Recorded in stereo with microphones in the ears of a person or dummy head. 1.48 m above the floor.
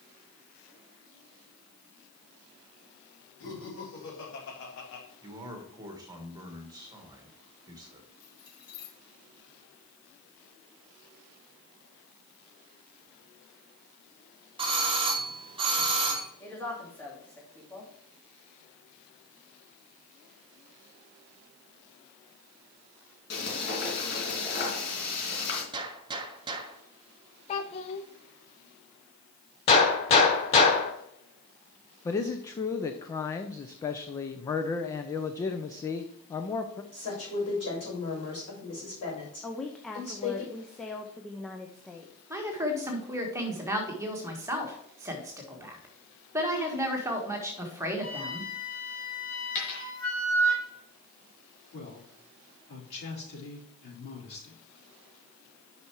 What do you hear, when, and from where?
3.4 s laughter: 60° left (ahead or behind), 4 m; by 5.0 s 65° left (ahead or behind), 1.8 m
5.2 s a man speaking: 20° right (ahead or behind), 1.5 m
8.2 s keys jangling: 80° left, 4 m
14.6 s a doorbell: 25° right (ahead or behind), 1.1 m
16.4 s a woman speaking: 10° left (ahead or behind), 2.5 m
23.3 s frying: 55° left (ahead or behind), 3.5 m
25.7 s a gunshot: 25° right (ahead or behind), 0.8 m
27.5 s a child speaking: 30° left (ahead or behind), 0.8 m
29.7 s a gunshot: 30° left (ahead or behind), 1.2 m
32.0 s a man speaking: 15° left (ahead or behind), 0.5 m
36.9 s a woman speaking: 45° left (ahead or behind), 4.5 m
39.4 s a woman speaking: 5° left (ahead or behind), 0.7 m
42.3 s a woman speaking: 15° right (ahead or behind), 1.6 m
48.0 s a flute: 80° left, 3 m
49.5 s a dropped coin: 45° left (ahead or behind), 1.8 m
51.7 s a man speaking: 60° left (ahead or behind), 3.5 m